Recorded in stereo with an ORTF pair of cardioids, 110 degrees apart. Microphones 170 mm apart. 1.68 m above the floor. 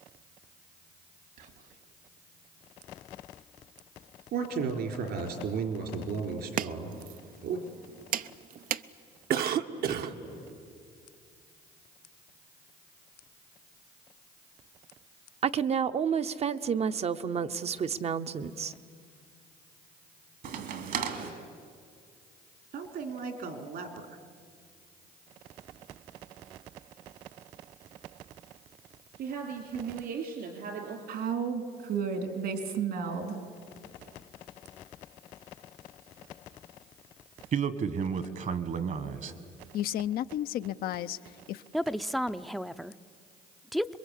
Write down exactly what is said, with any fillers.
Fortunately for us, the wind wasn't blowing strong, but we I can now almost fancy myself amongst the Swiss mountains. Something like a leper. We had the humiliation of having... How good they smelled. He looked at him with kindling eyes. You say nothing signifies if... Nobody saw me, however. Do you think...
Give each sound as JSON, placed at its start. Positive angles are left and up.
{"t": 1.4, "sound": "whispering", "azimuth_deg": -70, "distance_m": 3.0}
{"t": 4.3, "sound": "a man speaking", "azimuth_deg": -70, "distance_m": 4.5}
{"t": 6.6, "sound": "chopping", "azimuth_deg": -60, "distance_m": 0.6}
{"t": 9.3, "sound": "a cough", "azimuth_deg": -65, "distance_m": 1.4}
{"t": 15.4, "sound": "a woman speaking", "azimuth_deg": -40, "distance_m": 0.9}
{"t": 20.4, "sound": "a crack", "azimuth_deg": -65, "distance_m": 2.5}
{"t": 22.7, "sound": "a woman speaking", "azimuth_deg": -65, "distance_m": 3.5}
{"t": 29.2, "sound": "a woman speaking", "azimuth_deg": -65, "distance_m": 4.0}
{"t": 31.1, "sound": "a woman speaking", "azimuth_deg": -70, "distance_m": 3.5}
{"t": 37.5, "sound": "a man speaking", "azimuth_deg": -50, "distance_m": 1.6}
{"t": 39.7, "sound": "a woman speaking", "azimuth_deg": 70, "distance_m": 0.6}
{"t": 41.7, "sound": "a woman speaking", "azimuth_deg": 0, "distance_m": 0.6}